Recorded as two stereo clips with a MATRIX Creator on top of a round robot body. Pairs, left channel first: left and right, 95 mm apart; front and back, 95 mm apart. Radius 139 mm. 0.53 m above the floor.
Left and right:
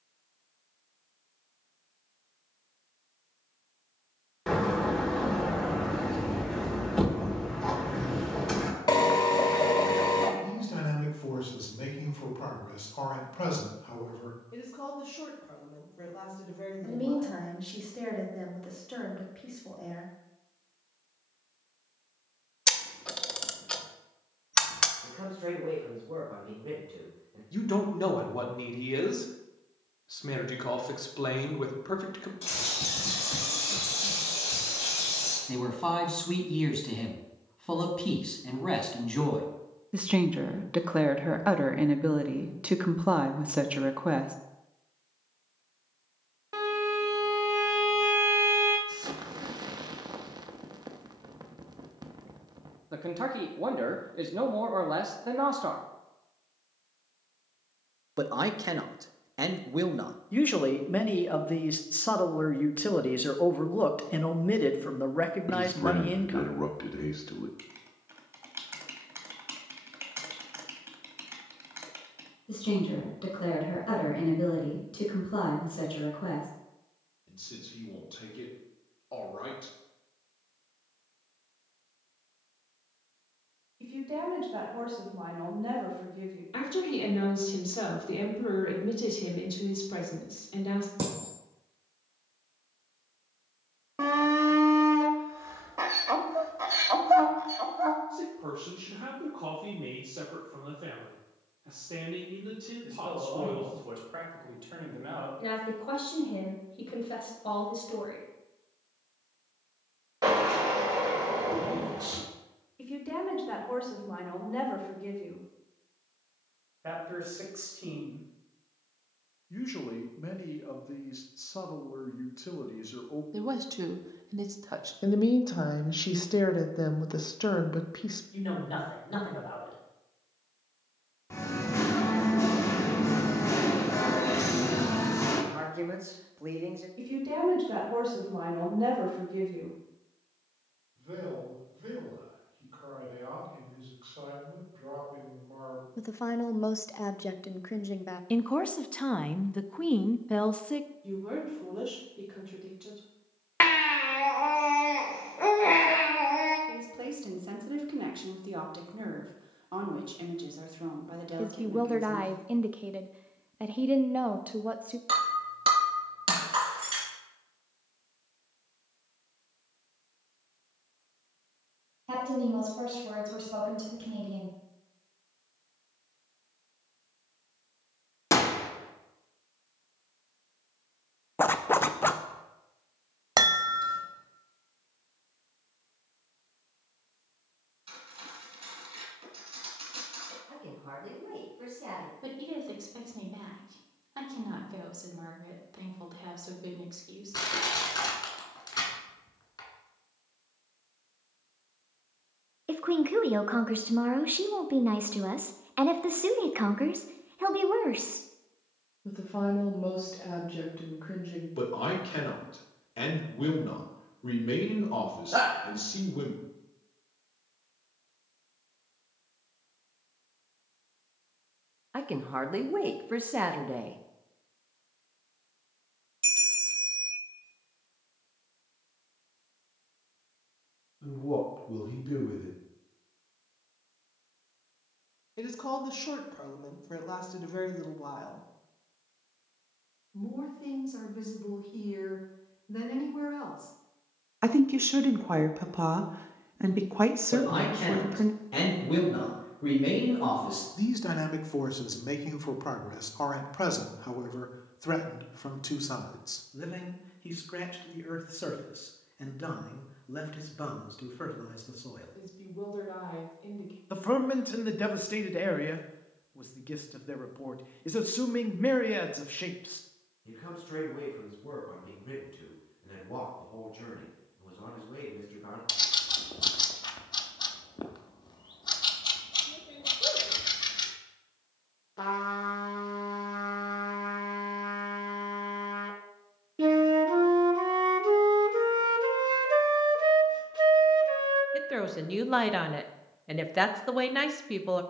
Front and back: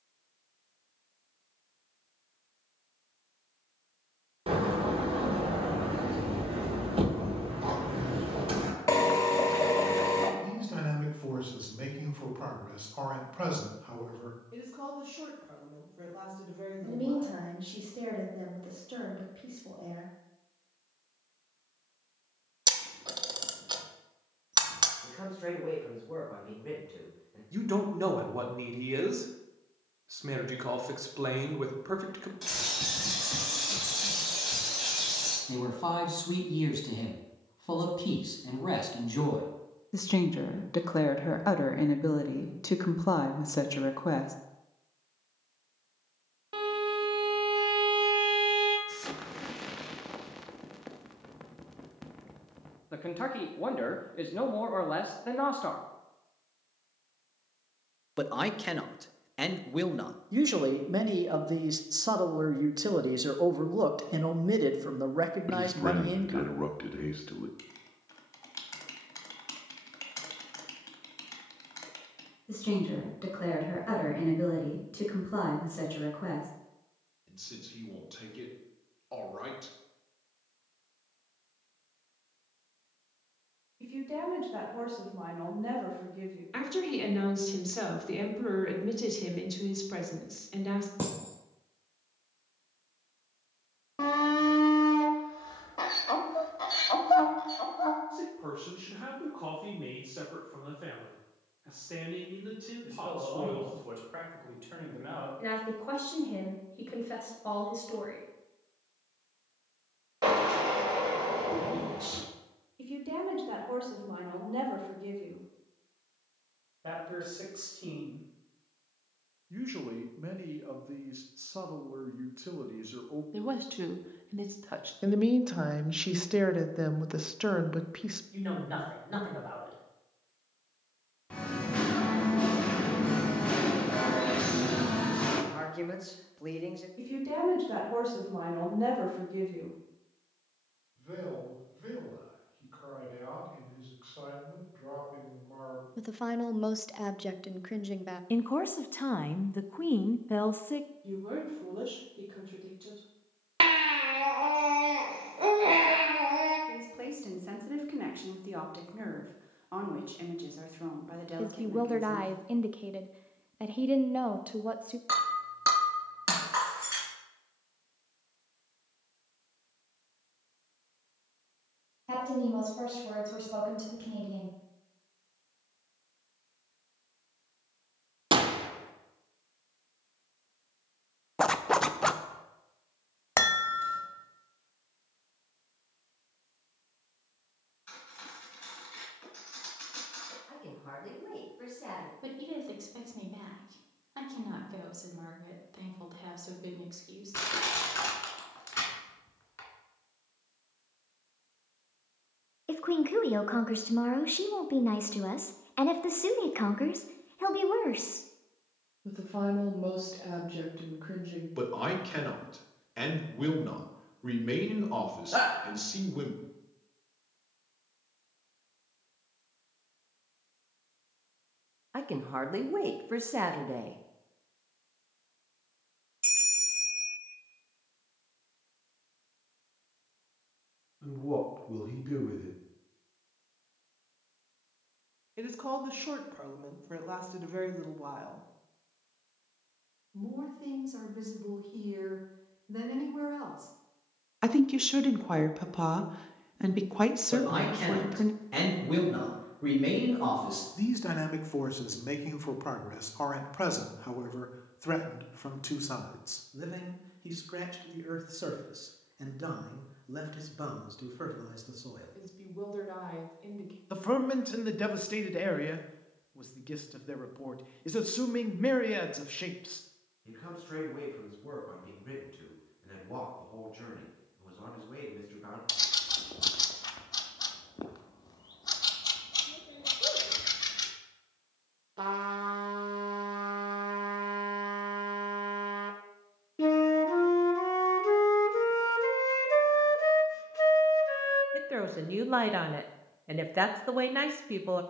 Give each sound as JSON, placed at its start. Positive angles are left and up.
{"t": 4.5, "sound": "a door slam", "azimuth_deg": 175, "distance_m": 1.7}
{"t": 8.9, "sound": "a drill", "azimuth_deg": 55, "distance_m": 1.3}
{"t": 10.4, "sound": "a man speaking", "azimuth_deg": 105, "distance_m": 2.5}
{"t": 14.5, "sound": "a woman speaking", "azimuth_deg": 120, "distance_m": 2.0}
{"t": 16.8, "sound": "a woman speaking", "azimuth_deg": 170, "distance_m": 2.0}
{"t": 22.7, "sound": "a camera shutter", "azimuth_deg": 170, "distance_m": 0.8}
{"t": 25.0, "sound": "a man speaking", "azimuth_deg": -95, "distance_m": 3.0}
{"t": 27.5, "sound": "a man speaking", "azimuth_deg": 125, "distance_m": 1.5}
{"t": 32.4, "sound": "a bird", "azimuth_deg": 90, "distance_m": 2.0}
{"t": 35.5, "sound": "a man speaking", "azimuth_deg": 20, "distance_m": 1.5}
{"t": 39.9, "sound": "a woman speaking", "azimuth_deg": -20, "distance_m": 0.7}
{"t": 46.5, "sound": "a violin", "azimuth_deg": -145, "distance_m": 0.9}
{"t": 48.9, "sound": "an explosion", "azimuth_deg": -90, "distance_m": 0.9}
{"t": 52.9, "sound": "a man speaking", "azimuth_deg": -65, "distance_m": 0.9}
{"t": 58.2, "sound": "a man speaking", "azimuth_deg": -90, "distance_m": 0.7}
{"t": 60.3, "sound": "a man speaking", "azimuth_deg": 155, "distance_m": 0.9}
{"t": 65.5, "sound": "a man speaking", "azimuth_deg": 70, "distance_m": 0.8}
{"t": 67.6, "sound": "writing", "azimuth_deg": -40, "distance_m": 1.4}
{"t": 72.5, "sound": "a woman speaking", "azimuth_deg": 70, "distance_m": 3.0}
{"t": 77.3, "sound": "a man speaking", "azimuth_deg": 95, "distance_m": 1.8}
{"t": 83.8, "sound": "a woman speaking", "azimuth_deg": -115, "distance_m": 3.0}
{"t": 86.5, "sound": "a woman speaking", "azimuth_deg": 90, "distance_m": 2.0}
{"t": 91.0, "sound": "a dropped coin", "azimuth_deg": -110, "distance_m": 1.2}
{"t": 94.0, "sound": "a shout", "azimuth_deg": -40, "distance_m": 1.1}
{"t": 98.1, "sound": "a man speaking", "azimuth_deg": -105, "distance_m": 1.6}
{"t": 102.8, "sound": "a man speaking", "azimuth_deg": -115, "distance_m": 2.5}
{"t": 105.4, "sound": "a woman speaking", "azimuth_deg": 65, "distance_m": 3.0}
{"t": 110.2, "sound": "a drill", "azimuth_deg": -135, "distance_m": 2.5}
{"t": 112.8, "sound": "a woman speaking", "azimuth_deg": 165, "distance_m": 1.9}
{"t": 116.8, "sound": "a man speaking", "azimuth_deg": -150, "distance_m": 3.0}
{"t": 119.5, "sound": "a man speaking", "azimuth_deg": 130, "distance_m": 1.0}
{"t": 123.3, "sound": "a woman speaking", "azimuth_deg": -120, "distance_m": 0.9}
{"t": 125.0, "sound": "a woman speaking", "azimuth_deg": 100, "distance_m": 0.8}
{"t": 128.3, "sound": "a man speaking", "azimuth_deg": 105, "distance_m": 4.5}
{"t": 131.3, "sound": "singing", "azimuth_deg": 65, "distance_m": 1.4}
{"t": 135.5, "sound": "a man speaking", "azimuth_deg": -90, "distance_m": 1.3}
{"t": 137.0, "sound": "a woman speaking", "azimuth_deg": -125, "distance_m": 3.0}
{"t": 141.0, "sound": "a man speaking", "azimuth_deg": -105, "distance_m": 3.5}
{"t": 146.0, "sound": "a woman speaking", "azimuth_deg": 95, "distance_m": 0.7}
{"t": 148.3, "sound": "a woman speaking", "azimuth_deg": 30, "distance_m": 0.6}
{"t": 151.0, "sound": "a woman speaking", "azimuth_deg": -170, "distance_m": 1.7}
{"t": 153.6, "sound": "a baby crying", "azimuth_deg": 155, "distance_m": 1.4}
{"t": 156.7, "sound": "a woman speaking", "azimuth_deg": -115, "distance_m": 1.4}
{"t": 161.4, "sound": "a woman speaking", "azimuth_deg": -130, "distance_m": 0.6}
{"t": 165.1, "sound": "breaking glass", "azimuth_deg": -115, "distance_m": 3.0}
{"t": 172.1, "sound": "a woman speaking", "azimuth_deg": -115, "distance_m": 4.0}
{"t": 178.3, "sound": "a gunshot", "azimuth_deg": 150, "distance_m": 0.8}
{"t": 181.4, "sound": "a zipper", "azimuth_deg": 75, "distance_m": 0.6}
{"t": 183.4, "sound": "a chime", "azimuth_deg": -60, "distance_m": 1.4}
{"t": 187.9, "sound": "cutlery clinking", "azimuth_deg": -80, "distance_m": 2.5}
{"t": 190.5, "sound": "a woman speaking", "azimuth_deg": -85, "distance_m": 3.5}
{"t": 192.2, "sound": "a woman speaking", "azimuth_deg": -135, "distance_m": 1.7}
{"t": 197.3, "sound": "crushing", "azimuth_deg": 60, "distance_m": 2.0}
{"t": 202.7, "sound": "a woman speaking", "azimuth_deg": -45, "distance_m": 0.8}
{"t": 209.1, "sound": "a woman speaking", "azimuth_deg": 140, "distance_m": 1.5}
{"t": 211.6, "sound": "a man speaking", "azimuth_deg": 90, "distance_m": 2.0}
{"t": 215.3, "sound": "a shout", "azimuth_deg": -120, "distance_m": 1.3}
{"t": 221.9, "sound": "a woman speaking", "azimuth_deg": -140, "distance_m": 0.7}
{"t": 226.2, "sound": "a bell", "azimuth_deg": -115, "distance_m": 3.0}
{"t": 231.0, "sound": "a man speaking", "azimuth_deg": 75, "distance_m": 3.0}
{"t": 235.4, "sound": "a woman speaking", "azimuth_deg": 115, "distance_m": 1.3}
{"t": 240.1, "sound": "a woman speaking", "azimuth_deg": 130, "distance_m": 2.0}
{"t": 244.4, "sound": "a woman speaking", "azimuth_deg": -105, "distance_m": 0.7}
{"t": 247.3, "sound": "a man speaking", "azimuth_deg": 90, "distance_m": 3.5}
{"t": 250.8, "sound": "a man speaking", "azimuth_deg": 55, "distance_m": 1.1}
{"t": 256.5, "sound": "a man speaking", "azimuth_deg": 145, "distance_m": 1.5}
{"t": 262.1, "sound": "a woman speaking", "azimuth_deg": 85, "distance_m": 2.5}
{"t": 263.9, "sound": "a man speaking", "azimuth_deg": 55, "distance_m": 1.0}
{"t": 270.2, "sound": "a man speaking", "azimuth_deg": 75, "distance_m": 4.5}
{"t": 275.7, "sound": "a bird", "azimuth_deg": 50, "distance_m": 0.7}
{"t": 282.0, "sound": "a trumpet", "azimuth_deg": 140, "distance_m": 0.6}
{"t": 286.6, "sound": "a flute", "azimuth_deg": -55, "distance_m": 0.8}
{"t": 291.5, "sound": "a woman speaking", "azimuth_deg": -175, "distance_m": 0.7}